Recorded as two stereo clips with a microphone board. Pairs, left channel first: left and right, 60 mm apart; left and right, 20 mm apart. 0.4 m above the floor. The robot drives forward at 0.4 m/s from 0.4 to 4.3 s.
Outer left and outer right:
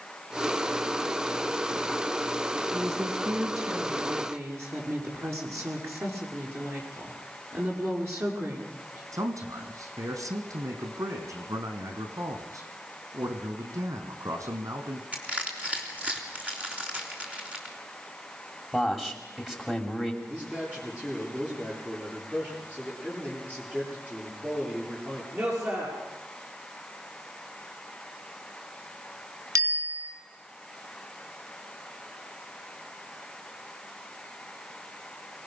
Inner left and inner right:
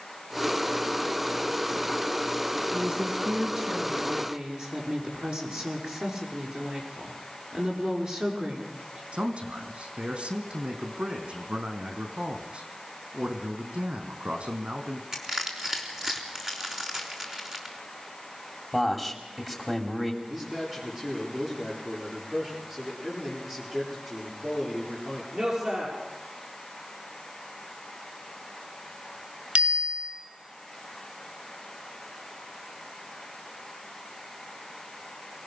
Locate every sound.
2.7 s a woman speaking: 50° right (ahead or behind), 5 m; by 9.0 s 45° right (ahead or behind), 5.5 m
9.1 s a man speaking: 65° right (ahead or behind), 4 m
15.1 s crushing: 20° right (ahead or behind), 3.5 m
18.7 s a man speaking: 5° right (ahead or behind), 3 m
20.2 s a man speaking: 25° right (ahead or behind), 8.5 m
25.3 s a man speaking: 45° right (ahead or behind), 7.5 m
29.6 s a bicycle bell: 65° right (ahead or behind), 4 m